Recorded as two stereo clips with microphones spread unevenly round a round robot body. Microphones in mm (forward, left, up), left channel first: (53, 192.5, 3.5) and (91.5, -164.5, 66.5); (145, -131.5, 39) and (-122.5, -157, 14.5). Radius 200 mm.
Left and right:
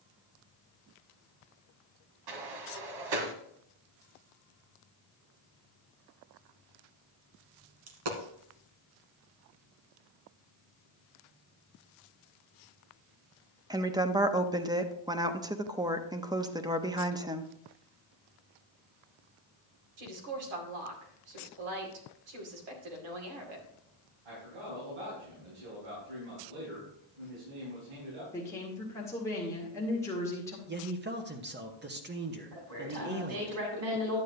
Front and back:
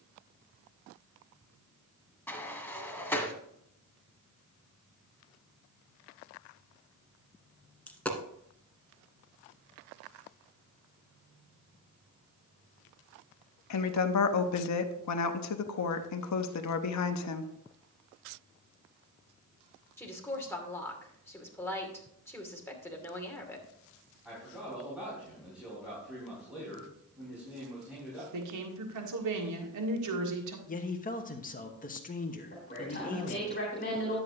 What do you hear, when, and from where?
2.3 s a sliding door: 75° right, 1.6 m
7.9 s a dropped coin: 75° right, 1.5 m
13.7 s a woman speaking: straight ahead, 0.9 m
20.0 s a woman speaking: 80° right, 2.5 m
24.2 s a man speaking: 90° right, 5 m
28.3 s a woman speaking: 175° left, 1.7 m
30.7 s a man speaking: 30° right, 1.1 m
32.5 s a woman speaking: 45° right, 3.5 m